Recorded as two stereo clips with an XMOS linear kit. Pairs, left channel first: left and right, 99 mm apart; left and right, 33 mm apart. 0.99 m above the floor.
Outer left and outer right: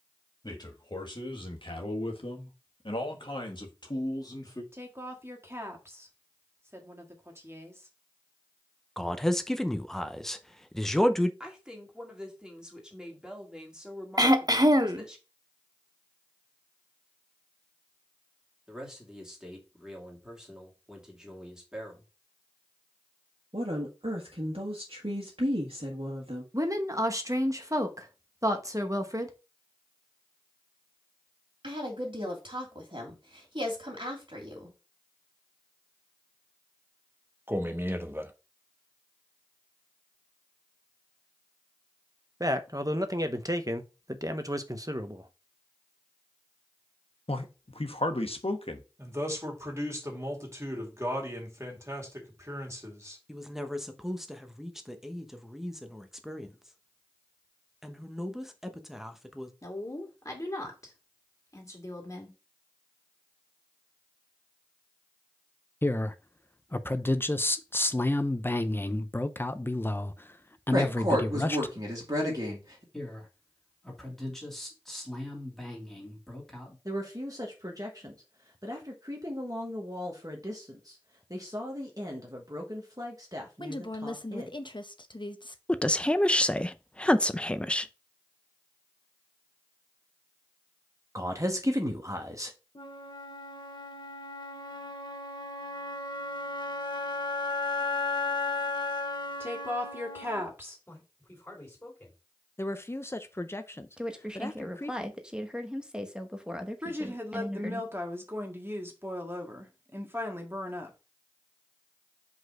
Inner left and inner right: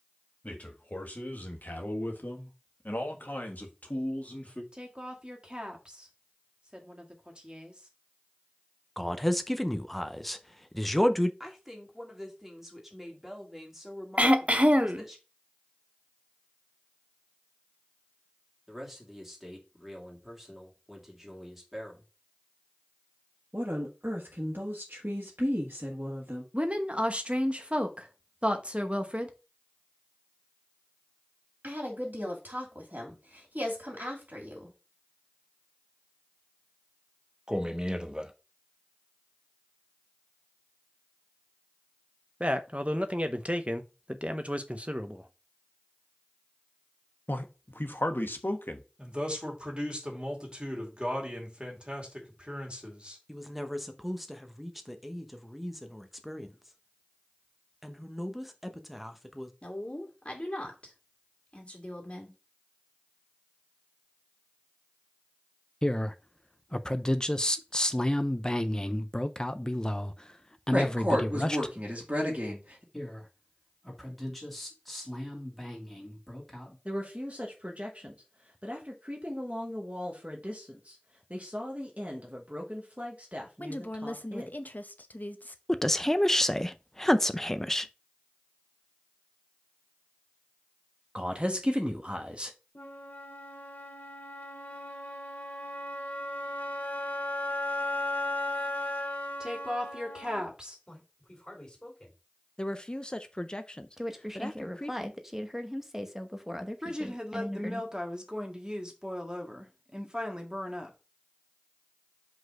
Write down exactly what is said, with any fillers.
They took horses and cattle with them, and all kinds of tools and food. Take off your caps, said one of the courtiers. God has given you eyes. It is your duty. I think one of the things which made Belvane so remarkable was that she... The rest of the estate, real and personal, went to Julius Barrow. What on earth can those trees be? Said one of them. Women are strange folk, thought Sir Wilfrid. I had a good deal of talk with him. He has come after you. Come mierda. In fact, although nothing had been taken, the damage was considerable. Why, we've hardly spoken. And thus were produced a multitude of gaudy and fantastic appearances. He was never supposed to have reached the age of reason or experience. And her noblest epitaph it was... No, I do not, answered the old man. Here, a prodigious slam-banging broke out below, and Red everybody Court was rushed... working at his bread again. Here... A prodigious slam-banging broke out. There were few such projections, but after creeping along the wall for a distance, they saw the end of a broken flagstaff. Winterbourne listened with interest to these. What does Hamish say? Handsome Hamish. God has given you eyes. Take off your caps. Why, we've hardly spoken. There were few such projections. To which Grushenka replied that she had heard him say so before other people. Bridget had let the milk I was going to use boil over, and finally burn up.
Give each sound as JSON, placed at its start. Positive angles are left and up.
{"t": 0.4, "sound": "a man speaking", "side_deg": 40, "distance_m": 2.0}
{"t": 4.7, "sound": "a woman speaking", "side_deg": -25, "distance_m": 1.6}
{"t": 9.0, "sound": "a man speaking", "side_deg": 5, "distance_m": 0.7}
{"t": 11.4, "sound": "a woman speaking", "side_deg": -10, "distance_m": 2.0}
{"t": 14.2, "sound": "throat clearing", "side_deg": -40, "distance_m": 0.6}
{"t": 18.7, "sound": "a man speaking", "side_deg": -5, "distance_m": 2.5}
{"t": 23.5, "sound": "a woman speaking", "side_deg": -75, "distance_m": 1.5}
{"t": 26.5, "sound": "a woman speaking", "side_deg": -35, "distance_m": 0.9}
{"t": 31.6, "sound": "a woman speaking", "side_deg": -60, "distance_m": 2.5}
{"t": 37.5, "sound": "a man speaking", "side_deg": -25, "distance_m": 0.9}
{"t": 42.4, "sound": "a man speaking", "side_deg": -35, "distance_m": 0.8}
{"t": 47.3, "sound": "a man speaking", "side_deg": 75, "distance_m": 1.1}
{"t": 49.0, "sound": "a man speaking", "side_deg": -30, "distance_m": 2.5}
{"t": 53.3, "sound": "a woman speaking", "side_deg": 0, "distance_m": 1.0}
{"t": 59.6, "sound": "a woman speaking", "side_deg": 35, "distance_m": 2.0}
{"t": 65.8, "sound": "a man speaking", "side_deg": 20, "distance_m": 0.6}
{"t": 70.7, "sound": "a woman speaking", "side_deg": -40, "distance_m": 2.0}
{"t": 72.9, "sound": "a man speaking", "side_deg": 5, "distance_m": 2.5}
{"t": 76.8, "sound": "a woman speaking", "side_deg": -40, "distance_m": 1.3}
{"t": 83.6, "sound": "a woman speaking", "side_deg": 55, "distance_m": 0.8}
{"t": 85.7, "sound": "a woman speaking", "side_deg": 10, "distance_m": 0.5}
{"t": 91.2, "sound": "a man speaking", "side_deg": -30, "distance_m": 1.0}
{"t": 92.8, "sound": "a flute", "side_deg": 50, "distance_m": 1.0}
{"t": 99.4, "sound": "a woman speaking", "side_deg": -20, "distance_m": 2.5}
{"t": 100.9, "sound": "a man speaking", "side_deg": 15, "distance_m": 2.5}
{"t": 102.6, "sound": "a woman speaking", "side_deg": 25, "distance_m": 0.6}
{"t": 104.0, "sound": "a woman speaking", "side_deg": -10, "distance_m": 1.0}
{"t": 106.8, "sound": "a woman speaking", "side_deg": -25, "distance_m": 1.7}